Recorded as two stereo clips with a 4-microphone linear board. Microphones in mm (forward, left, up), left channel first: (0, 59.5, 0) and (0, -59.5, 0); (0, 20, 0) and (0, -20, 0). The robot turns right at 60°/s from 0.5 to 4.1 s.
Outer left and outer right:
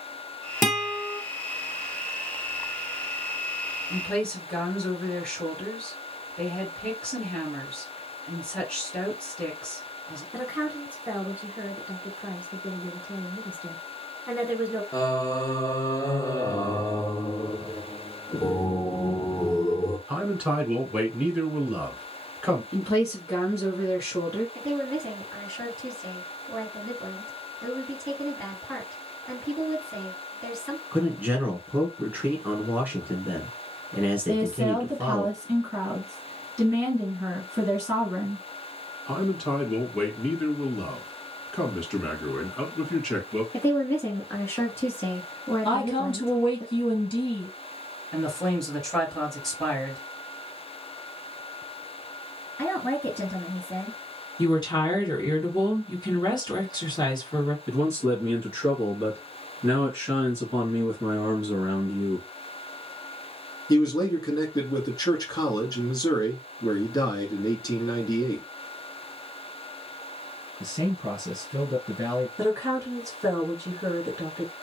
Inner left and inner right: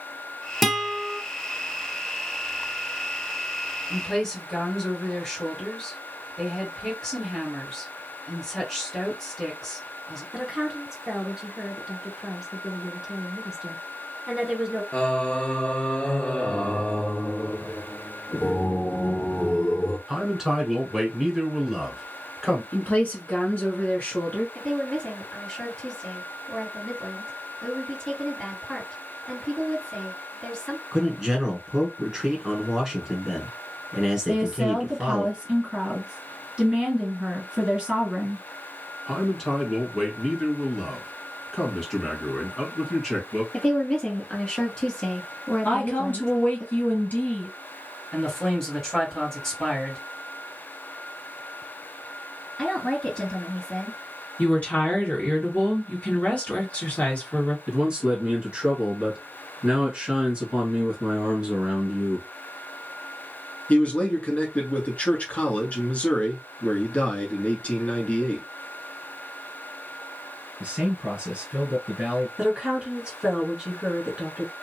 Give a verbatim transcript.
In place of guns over their shoulders, they had picks and hammers, and such stout sticks as... But her countenance fell when she heard that Doctor Price had been a Unitarian minister, and that there was no... Time and tide won't wait, neither will love. Come. In place of guns over their shoulder... If they were missing on a Sharp Tuesday, or at the Midlands, it would be taken in bad part, and people would say, there's some... Couldn't General Pope retreat on Washington then? And as they, they continued to the follow... palace in crowds, demanding her for their sovereign. Time and tide won't wait, neither will love. Come, Mister Magruin, out with your checkbook. If they were missing on a Sharp Tuesday, or at the I Midlands, come to awake you indeed. And the flames of the tripods expired. I don't like it, gentlemen, he said. You are tired or irritable? You can rest or exercise for a rep- It once led me into trouble, but now it shines upon me with my arms around you. He was later connected with the Church College in Missouri, where he died in eighteen ninety-eight. The same process filled up the valley. But her countenance fell when she heard that Doctor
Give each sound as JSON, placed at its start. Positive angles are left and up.
{"t": 0.6, "sound": "a guitar", "azimuth_deg": 0, "distance_m": 1.1}
{"t": 3.9, "sound": "a woman speaking", "side_deg": 0, "distance_m": 2.0}
{"t": 10.3, "sound": "a woman speaking", "side_deg": -15, "distance_m": 1.4}
{"t": 14.9, "sound": "singing", "side_deg": 30, "distance_m": 0.8}
{"t": 20.1, "sound": "a man speaking", "side_deg": -10, "distance_m": 1.4}
{"t": 22.7, "sound": "a woman speaking", "side_deg": 30, "distance_m": 1.3}
{"t": 24.6, "sound": "a woman speaking", "side_deg": 10, "distance_m": 2.5}
{"t": 30.9, "sound": "a man speaking", "side_deg": -15, "distance_m": 1.3}
{"t": 34.3, "sound": "a woman speaking", "side_deg": -25, "distance_m": 1.9}
{"t": 39.1, "sound": "a man speaking", "side_deg": 5, "distance_m": 1.6}
{"t": 43.5, "sound": "a woman speaking", "side_deg": 20, "distance_m": 1.1}
{"t": 45.6, "sound": "a woman speaking", "side_deg": 50, "distance_m": 1.9}
{"t": 48.1, "sound": "a man speaking", "side_deg": 10, "distance_m": 2.0}
{"t": 52.6, "sound": "a woman speaking", "side_deg": 20, "distance_m": 2.5}
{"t": 54.4, "sound": "a woman speaking", "side_deg": 35, "distance_m": 2.0}
{"t": 57.7, "sound": "a man speaking", "side_deg": -20, "distance_m": 1.7}
{"t": 63.7, "sound": "a man speaking", "side_deg": 35, "distance_m": 1.2}
{"t": 70.6, "sound": "a man speaking", "side_deg": -30, "distance_m": 2.0}
{"t": 72.4, "sound": "a woman speaking", "side_deg": -25, "distance_m": 1.3}